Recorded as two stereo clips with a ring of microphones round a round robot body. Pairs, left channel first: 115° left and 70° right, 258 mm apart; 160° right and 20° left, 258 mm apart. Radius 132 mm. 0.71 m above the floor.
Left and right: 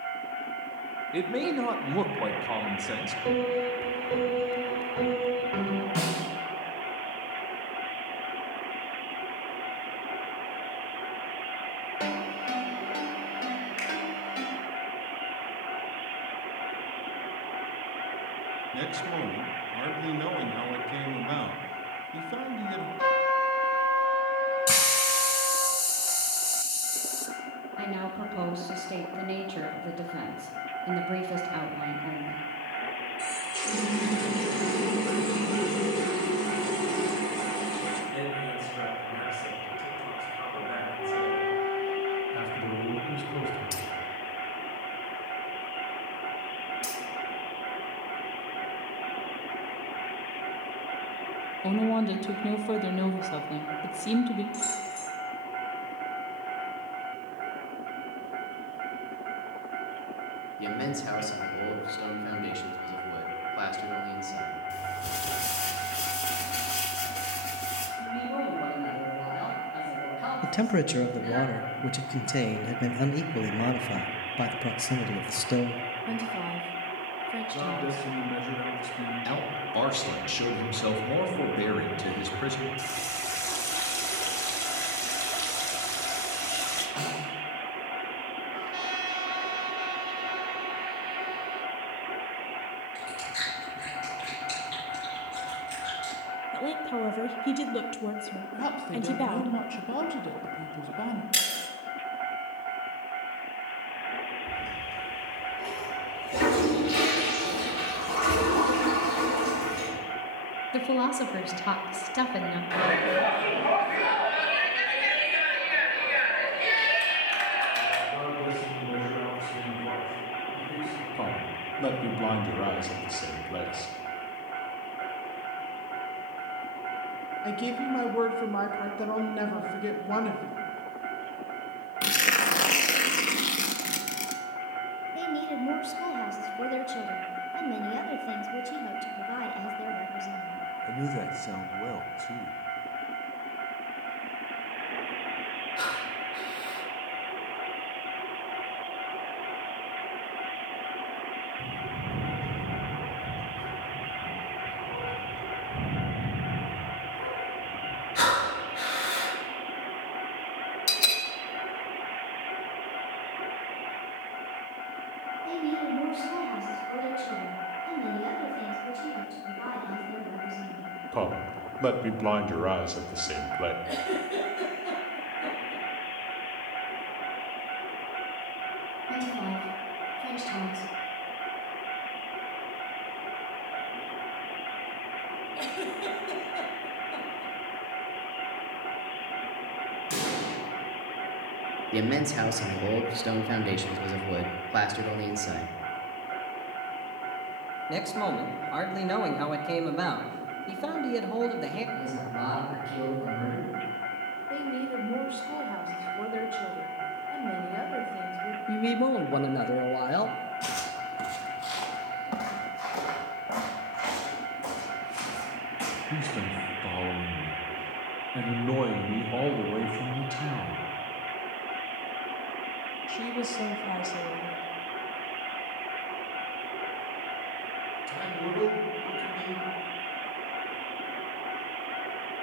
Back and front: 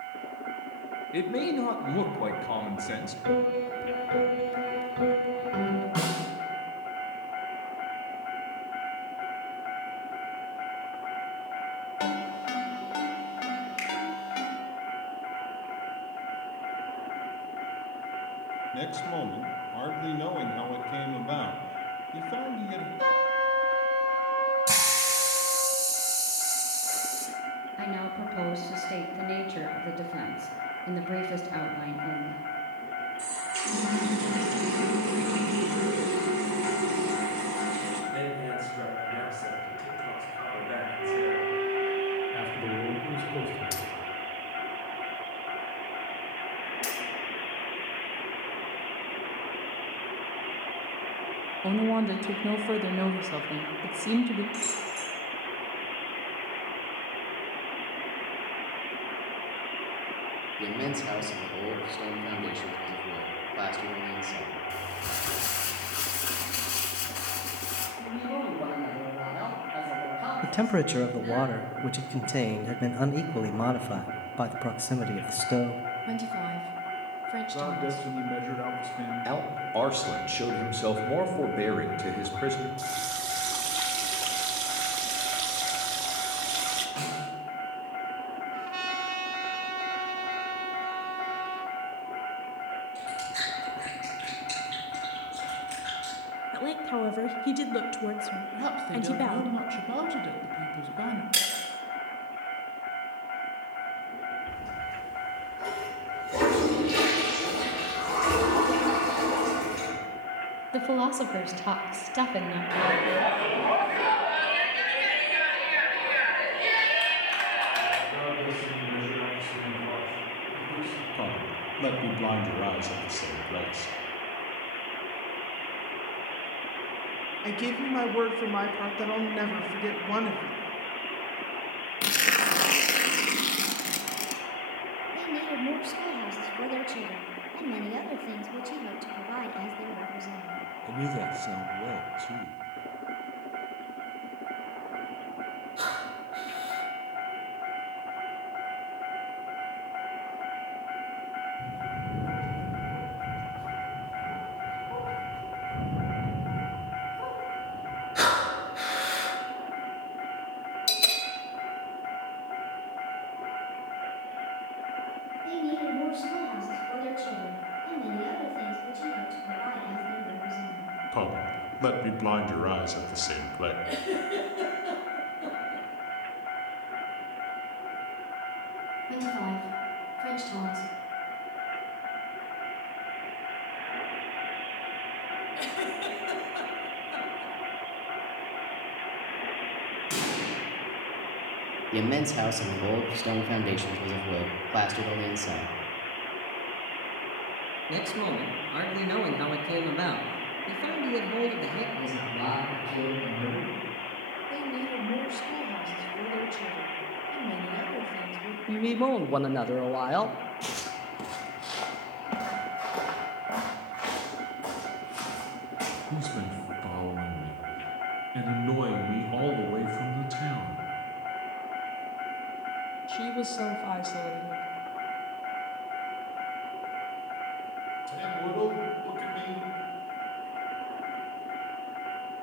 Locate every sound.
1.1 s a man speaking: 155° right, 0.8 m
3.2 s a piano: 20° right, 2.5 m
6.0 s a snare drum: 55° left, 5.5 m
12.0 s a ringtone: 170° left, 2.0 m
13.8 s a finger snap: 160° left, 3 m
18.7 s a man speaking: 95° right, 0.9 m
23.0 s a trumpet: 85° left, 2.5 m
24.7 s a hiss: 95° left, 0.7 m
27.8 s a woman speaking: 10° right, 1.0 m
33.2 s a running tap: 40° left, 1.9 m
38.1 s a man speaking: 70° left, 5.5 m
41.0 s a flute: 55° left, 2 m
42.3 s a man speaking: 120° left, 1.9 m
43.7 s keys jangling: 150° left, 0.6 m
46.8 s keys jangling: 170° left, 2 m
51.6 s a woman speaking: 90° left, 0.6 m
54.5 s keys jangling: 110° left, 5 m
60.6 s a man speaking: 95° left, 1.2 m
64.7 s crumpling: 175° left, 1.3 m
68.0 s a man speaking: 105° left, 1.8 m
70.4 s a man speaking: 125° left, 0.5 m
76.1 s a woman speaking: 15° left, 0.9 m
77.5 s a man speaking: 120° left, 0.8 m
79.2 s a man speaking: 105° left, 1.1 m
82.8 s a running tap: 35° left, 0.9 m
87.0 s a snare drum: 20° left, 1.9 m
88.5 s a trumpet: 5° left, 0.7 m
93.0 s chewing: 90° left, 5.5 m
96.5 s a woman speaking: 170° left, 0.6 m
98.5 s a woman speaking: 60° left, 0.9 m
101.3 s breaking glass: 40° left, 3 m
104.5 s a toilet flushing: 115° left, 5.5 m
110.7 s a woman speaking: 80° left, 0.8 m
112.7 s a shout: 60° left, 4 m
118.1 s a man speaking: 60° left, 2 m
121.2 s a man speaking: 165° left, 1.1 m
127.4 s a woman speaking: 115° left, 1.0 m
132.0 s tearing paper: 160° left, 0.6 m
135.2 s a woman speaking: 60° left, 0.9 m
140.8 s a man speaking: 45° left, 0.5 m
145.8 s breathing: 65° left, 0.8 m
151.6 s a bird: 155° left, 2.5 m
158.2 s breathing: 110° left, 3 m
160.9 s a bell: 135° left, 0.8 m
165.4 s a woman speaking: 80° left, 5 m
171.1 s a man speaking: 155° right, 0.9 m
173.8 s a giggle: 95° left, 4.5 m
179.1 s a woman speaking: 65° left, 4.5 m
185.6 s a giggle: 175° right, 1.1 m
190.1 s a pop: 115° left, 4 m
191.9 s a man speaking: 30° right, 0.9 m
197.9 s a man speaking: 25° left, 1.0 m
201.9 s a man speaking: 70° left, 5 m
204.5 s a woman speaking: 170° right, 1.2 m
208.7 s a man speaking: 120° left, 0.5 m
210.6 s footsteps: 110° left, 1.2 m; by 216.0 s 120° left, 4.5 m
216.1 s a man speaking: 30° left, 0.7 m
223.1 s a woman speaking: 145° left, 0.8 m
228.1 s a man speaking: 145° left, 2.5 m